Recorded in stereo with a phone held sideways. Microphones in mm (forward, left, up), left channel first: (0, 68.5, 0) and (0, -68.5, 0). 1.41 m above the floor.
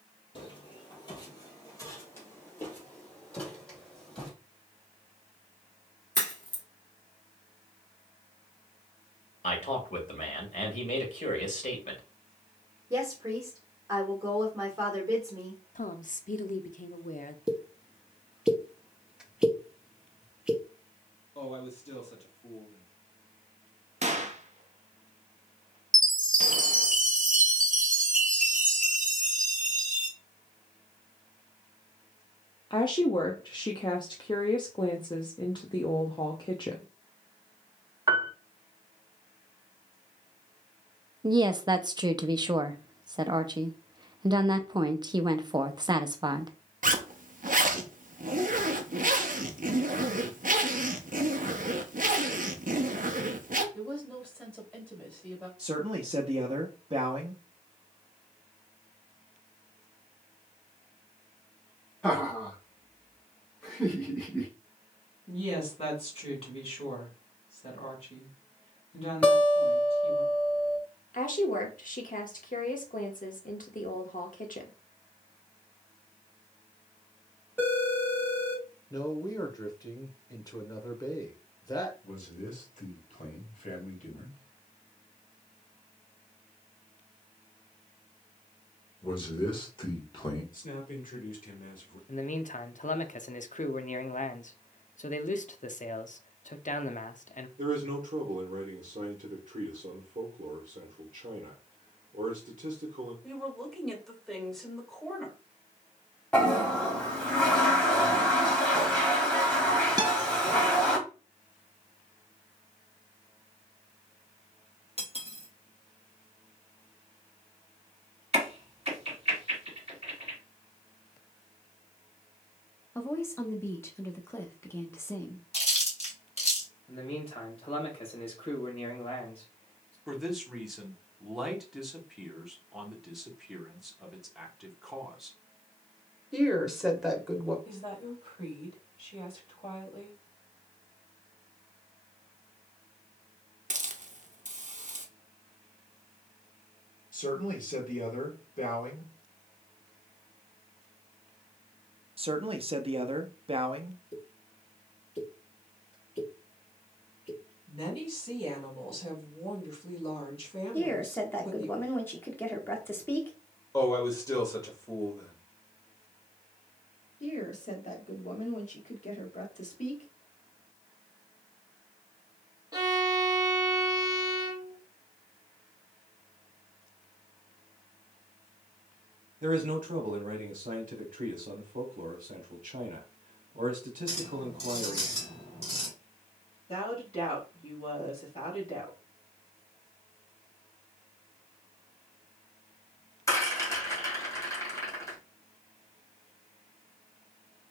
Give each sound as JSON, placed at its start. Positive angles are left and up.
{"t": 0.3, "sound": "footsteps", "side_deg": 35, "distance_m": 1.7}
{"t": 6.2, "sound": "a crack", "side_deg": 60, "distance_m": 1.9}
{"t": 9.4, "sound": "a man speaking", "side_deg": 60, "distance_m": 1.7}
{"t": 12.9, "sound": "a woman speaking", "side_deg": -20, "distance_m": 1.4}
{"t": 15.8, "sound": "a woman speaking", "side_deg": 70, "distance_m": 0.5}
{"t": 17.5, "sound": "a pop", "side_deg": -5, "distance_m": 0.7}
{"t": 21.4, "sound": "a man speaking", "side_deg": 50, "distance_m": 1.2}
{"t": 24.0, "sound": "a gunshot", "side_deg": -55, "distance_m": 0.7}
{"t": 25.9, "sound": "a chime", "side_deg": -65, "distance_m": 0.6}
{"t": 32.7, "sound": "a woman speaking", "side_deg": 35, "distance_m": 0.6}
{"t": 38.1, "sound": "a piano", "side_deg": -30, "distance_m": 1.0}
{"t": 41.2, "sound": "a woman speaking", "side_deg": -30, "distance_m": 0.5}
{"t": 46.8, "sound": "a zipper", "side_deg": -75, "distance_m": 0.6}
{"t": 53.7, "sound": "a woman speaking", "side_deg": 10, "distance_m": 2.5}
{"t": 55.6, "sound": "a man speaking", "side_deg": -40, "distance_m": 0.7}
{"t": 62.0, "sound": "laughter", "side_deg": 10, "distance_m": 1.3}
{"t": 65.3, "sound": "a woman speaking", "side_deg": 50, "distance_m": 2.5}
{"t": 69.2, "sound": "a guitar", "side_deg": 10, "distance_m": 3.0}
{"t": 71.1, "sound": "a woman speaking", "side_deg": 75, "distance_m": 1.1}
{"t": 77.6, "sound": "a phone ringing", "side_deg": 15, "distance_m": 2.5}
{"t": 78.9, "sound": "a man speaking", "side_deg": 25, "distance_m": 1.0}
{"t": 82.0, "sound": "a man speaking", "side_deg": 65, "distance_m": 2.5}
{"t": 89.0, "sound": "a man speaking", "side_deg": 35, "distance_m": 1.5}
{"t": 90.5, "sound": "a man speaking", "side_deg": 80, "distance_m": 1.6}
{"t": 92.1, "sound": "a man speaking", "side_deg": 65, "distance_m": 0.5}
{"t": 97.6, "sound": "a man speaking", "side_deg": -65, "distance_m": 1.0}
{"t": 103.2, "sound": "a woman speaking", "side_deg": 0, "distance_m": 1.8}
{"t": 106.3, "sound": "a toilet flushing", "side_deg": 10, "distance_m": 1.6}
{"t": 110.0, "sound": "a guitar", "side_deg": -30, "distance_m": 0.7}
{"t": 115.0, "sound": "cutlery clinking", "side_deg": 45, "distance_m": 1.0}
{"t": 118.3, "sound": "a crack", "side_deg": -50, "distance_m": 1.9}
{"t": 123.0, "sound": "a woman speaking", "side_deg": 20, "distance_m": 0.8}
{"t": 125.5, "sound": "chewing", "side_deg": 50, "distance_m": 1.5}
{"t": 126.9, "sound": "a man speaking", "side_deg": 45, "distance_m": 1.9}
{"t": 130.1, "sound": "a man speaking", "side_deg": 0, "distance_m": 1.0}
{"t": 136.3, "sound": "a woman speaking", "side_deg": 0, "distance_m": 1.4}
{"t": 137.7, "sound": "a woman speaking", "side_deg": 50, "distance_m": 2.5}
{"t": 143.7, "sound": "a hiss", "side_deg": -60, "distance_m": 0.6}
{"t": 147.1, "sound": "a man speaking", "side_deg": 75, "distance_m": 1.4}
{"t": 152.2, "sound": "a man speaking", "side_deg": -45, "distance_m": 0.6}
{"t": 154.1, "sound": "a pop", "side_deg": 50, "distance_m": 2.5}
{"t": 157.7, "sound": "a woman speaking", "side_deg": 45, "distance_m": 2.5}
{"t": 160.7, "sound": "a woman speaking", "side_deg": 15, "distance_m": 1.1}
{"t": 163.7, "sound": "a man speaking", "side_deg": 25, "distance_m": 1.6}
{"t": 167.2, "sound": "a woman speaking", "side_deg": 60, "distance_m": 1.4}
{"t": 172.7, "sound": "a violin", "side_deg": -30, "distance_m": 0.9}
{"t": 179.4, "sound": "a man speaking", "side_deg": -75, "distance_m": 1.1}
{"t": 184.1, "sound": "a clink", "side_deg": 45, "distance_m": 2.5}
{"t": 186.7, "sound": "a woman speaking", "side_deg": 50, "distance_m": 2.5}
{"t": 193.3, "sound": "a rattle", "side_deg": 20, "distance_m": 1.9}